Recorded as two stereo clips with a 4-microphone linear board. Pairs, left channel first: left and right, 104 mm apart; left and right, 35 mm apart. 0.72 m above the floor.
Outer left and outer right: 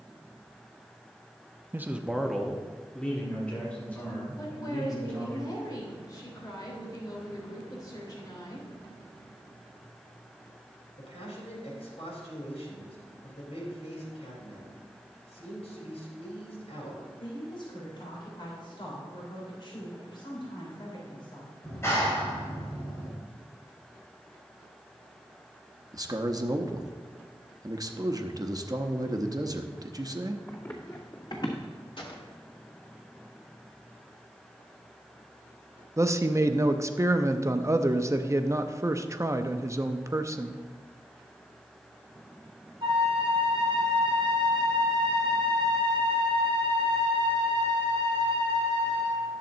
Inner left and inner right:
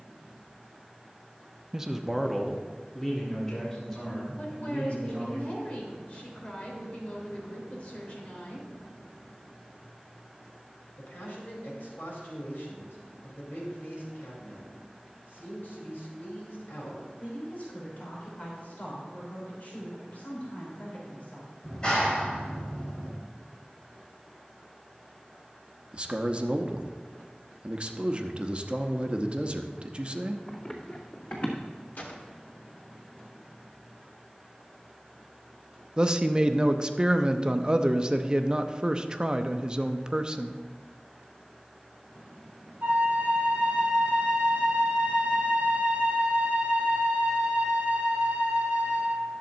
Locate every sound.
1.7 s a man speaking: 20° right (ahead or behind), 0.6 m; by 5.4 s 15° left (ahead or behind), 4 m
4.4 s a woman speaking: 40° left (ahead or behind), 3 m
11.0 s a man speaking: 75° left (ahead or behind), 4 m
17.2 s a woman speaking: 50° left (ahead or behind), 3 m
21.6 s a clap: 25° left (ahead or behind), 3 m
25.9 s a man speaking: 35° right (ahead or behind), 0.8 m
30.5 s running footsteps: 25° left (ahead or behind), 2.5 m; by 31.6 s 45° left (ahead or behind), 1.9 m
32.0 s a gunshot: 55° left (ahead or behind), 1.6 m
36.0 s a man speaking: 30° right (ahead or behind), 0.5 m
42.8 s a flute: 50° right (ahead or behind), 3 m